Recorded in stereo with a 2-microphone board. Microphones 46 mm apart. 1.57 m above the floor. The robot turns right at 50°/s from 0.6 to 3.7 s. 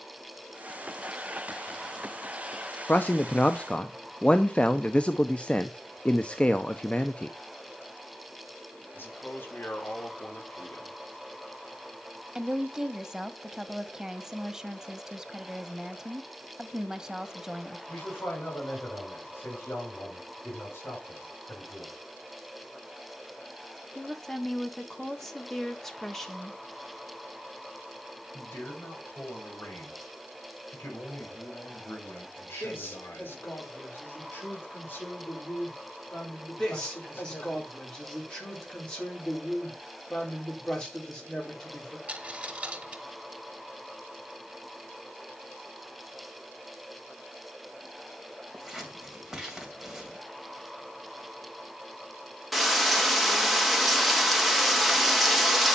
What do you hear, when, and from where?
2.9 s a man speaking: 95° left, 0.6 m; by 7.4 s 135° left, 0.6 m
8.9 s a man speaking: 50° left (ahead or behind), 2.5 m
12.3 s a woman speaking: 15° right (ahead or behind), 0.9 m
17.9 s a man speaking: 55° left (ahead or behind), 5.5 m
23.9 s a woman speaking: 10° left (ahead or behind), 1.3 m
28.3 s a man speaking: 55° left (ahead or behind), 6.5 m
32.6 s a man speaking: 50° left (ahead or behind), 3 m
36.6 s a man speaking: 20° left (ahead or behind), 4 m
42.1 s a dropped coin: 30° right (ahead or behind), 1.6 m
48.5 s scissors: 5° right (ahead or behind), 2 m
52.5 s frying: centre (ahead or behind), 1.3 m